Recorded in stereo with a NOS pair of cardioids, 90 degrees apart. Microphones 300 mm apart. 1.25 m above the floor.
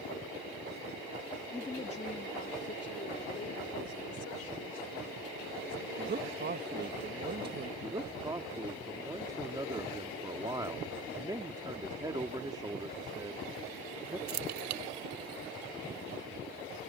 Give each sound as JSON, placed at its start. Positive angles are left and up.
{"t": 1.5, "sound": "a woman speaking", "azimuth_deg": 10}
{"t": 6.0, "sound": "a man speaking", "azimuth_deg": -35}
{"t": 7.8, "sound": "a man speaking", "azimuth_deg": -15}
{"t": 14.3, "sound": "keys jangling", "azimuth_deg": -70}